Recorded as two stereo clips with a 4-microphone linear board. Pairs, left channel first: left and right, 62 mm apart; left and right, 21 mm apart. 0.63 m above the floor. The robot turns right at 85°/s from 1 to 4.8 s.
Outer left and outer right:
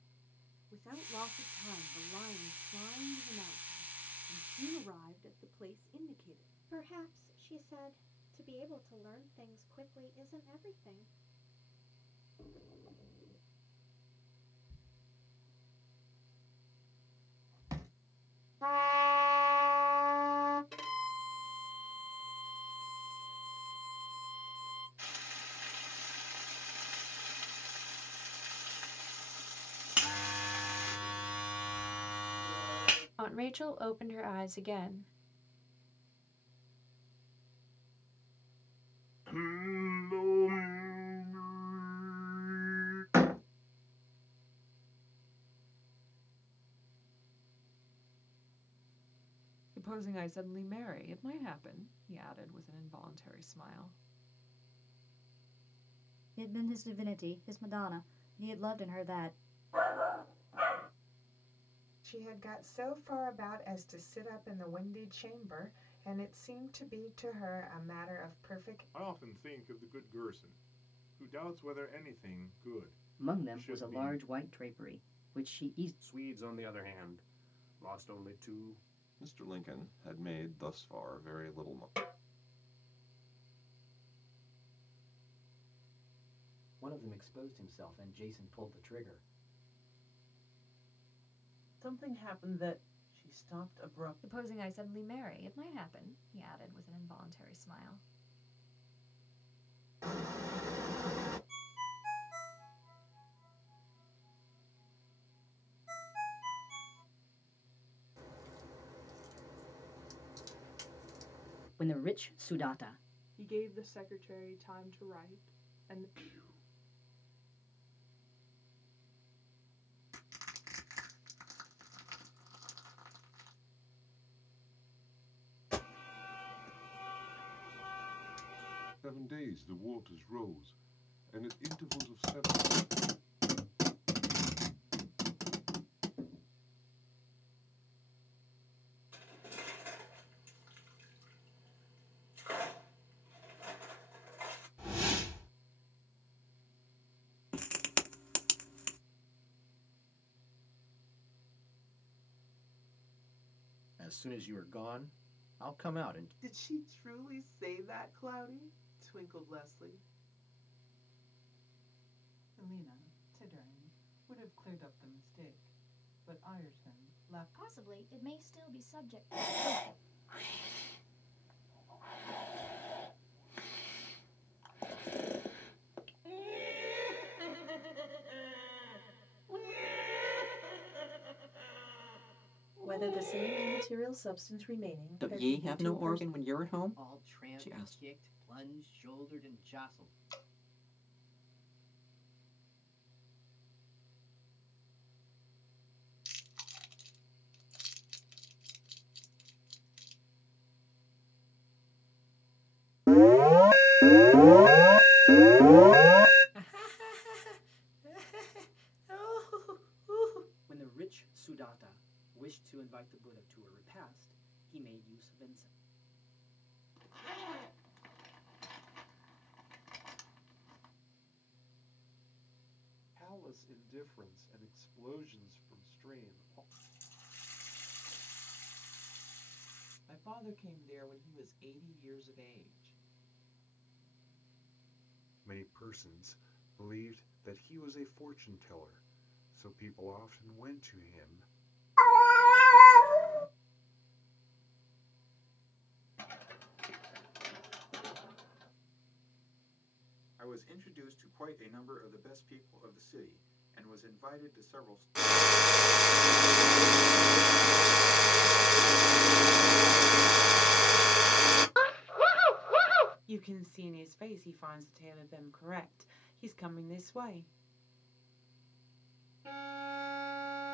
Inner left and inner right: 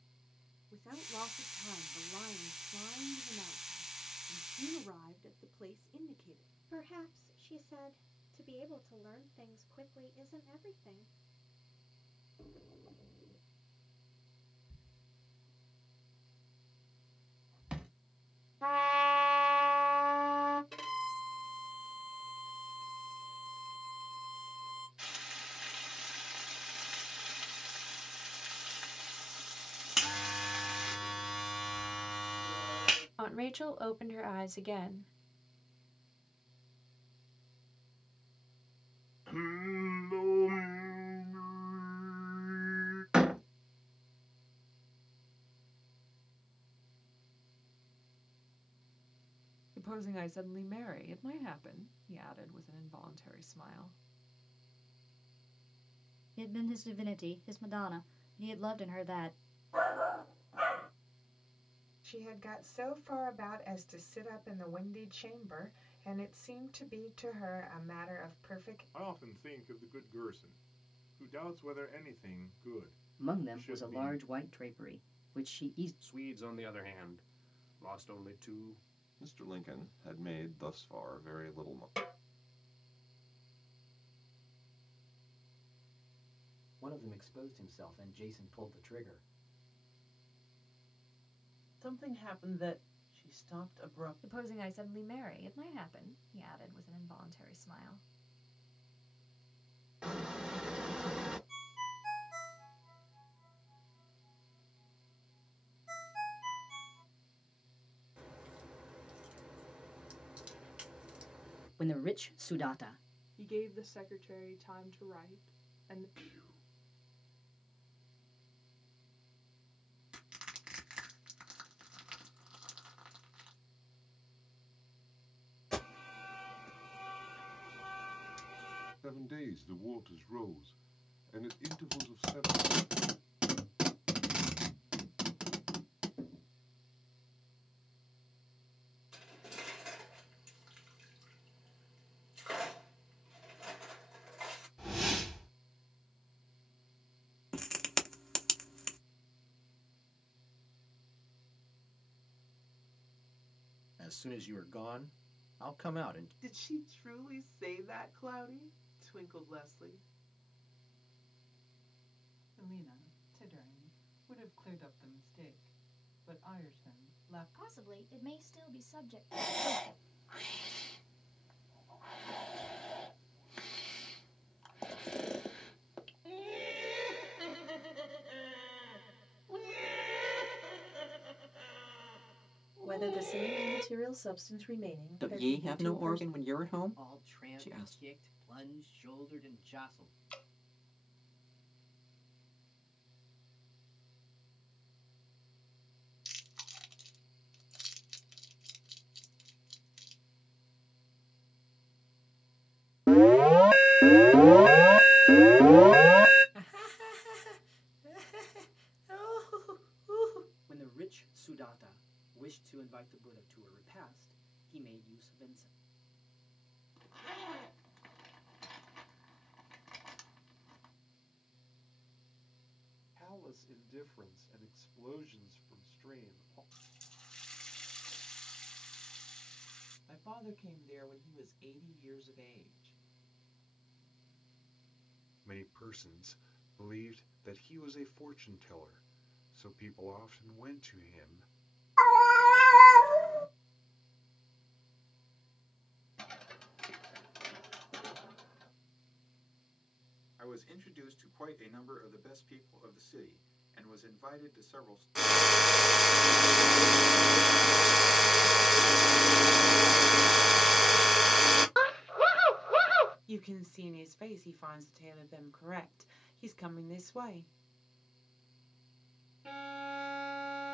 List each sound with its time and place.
0.7 s a woman speaking: 5° right, 0.8 m; by 6.4 s 40° right, 0.8 m
6.7 s a woman speaking: 30° right (ahead or behind), 1.6 m
12.4 s a splash: 45° left (ahead or behind), 0.6 m
14.7 s a thud: 65° right (ahead or behind), 0.9 m
18.6 s a trumpet: 75° right (ahead or behind), 0.8 m
20.7 s a violin: 5° left (ahead or behind), 1.0 m
25.0 s frying: 35° right (ahead or behind), 1.3 m
30.0 s a buzzer: 20° right (ahead or behind), 1.0 m
33.2 s a woman speaking: 10° right (ahead or behind), 0.9 m
39.3 s singing: 10° left (ahead or behind), 1.1 m
43.1 s a door slam: 50° right (ahead or behind), 1.0 m
49.8 s a woman speaking: 5° right (ahead or behind), 0.6 m
56.4 s a woman speaking: 45° right (ahead or behind), 0.8 m
59.7 s a shout: 25° right (ahead or behind), 0.9 m
62.0 s a woman speaking: 65° right (ahead or behind), 1.9 m
68.9 s a man speaking: 5° right (ahead or behind), 0.9 m
73.2 s a man speaking: 20° right (ahead or behind), 0.7 m
76.0 s a man speaking: 45° right (ahead or behind), 0.8 m
79.2 s a man speaking: centre (ahead or behind), 0.7 m
82.0 s a snare drum: 20° right (ahead or behind), 1.8 m
86.8 s a man speaking: 10° right (ahead or behind), 1.3 m
91.8 s a woman speaking: 40° right (ahead or behind), 1.8 m
94.2 s a woman speaking: centre (ahead or behind), 0.9 m
100.0 s a squeak: 55° right (ahead or behind), 0.9 m
101.5 s a ringtone: 15° right (ahead or behind), 1.4 m
108.2 s a crack: 80° right, 1.0 m
111.8 s a man speaking: 20° left (ahead or behind), 0.5 m
113.4 s a woman speaking: 20° right (ahead or behind), 0.8 m
116.2 s whispering: 15° right (ahead or behind), 0.6 m
120.1 s crushing: 60° right (ahead or behind), 1.3 m
125.7 s an alarm: 10° left (ahead or behind), 1.2 m
129.0 s a man speaking: centre (ahead or behind), 0.8 m
131.5 s tape being pulled: 60° right (ahead or behind), 0.9 m
136.2 s a thud: 50° right (ahead or behind), 1.6 m
139.1 s cutlery clinking: 30° right (ahead or behind), 1.1 m
144.8 s a whoosh: 20° right (ahead or behind), 2 m
147.5 s a crack: 15° left (ahead or behind), 0.7 m
154.0 s a man speaking: 20° right (ahead or behind), 0.6 m
156.4 s a woman speaking: 60° right (ahead or behind), 1.7 m
162.6 s a woman speaking: 50° right (ahead or behind), 1.8 m
167.5 s a woman speaking: 10° right (ahead or behind), 1.3 m
169.3 s breathing: 25° left (ahead or behind), 0.9 m
176.2 s laughter: 35° right (ahead or behind), 0.7 m
182.8 s a woman speaking: 5° right (ahead or behind), 1.3 m
185.2 s a man speaking: 5° left (ahead or behind), 0.7 m
187.0 s a man speaking: 20° right (ahead or behind), 1.3 m
190.3 s dripping: 75° left (ahead or behind), 0.6 m
196.2 s chewing: 15° right (ahead or behind), 0.8 m
203.1 s an alarm: 55° right (ahead or behind), 0.6 m
206.6 s laughter: 10° left (ahead or behind), 0.7 m
210.7 s a man speaking: 15° right (ahead or behind), 1.1 m
217.0 s a zipper: centre (ahead or behind), 1.2 m
223.2 s a man speaking: 5° left (ahead or behind), 1.0 m
226.7 s a running tap: 35° left (ahead or behind), 0.6 m
230.1 s a woman speaking: 20° right (ahead or behind), 2.0 m
235.4 s a man speaking: 45° left (ahead or behind), 0.7 m
242.0 s a scream: 20° left (ahead or behind), 0.7 m
246.2 s footsteps: 35° left (ahead or behind), 0.8 m; by 248.7 s 10° right (ahead or behind), 1.2 m
250.4 s a man speaking: 45° right (ahead or behind), 2 m
255.2 s a drill: 5° right (ahead or behind), 1.1 m
261.8 s a scream: 15° left (ahead or behind), 0.6 m
263.3 s a woman speaking: 15° right (ahead or behind), 0.9 m
269.4 s a violin: 50° right (ahead or behind), 0.9 m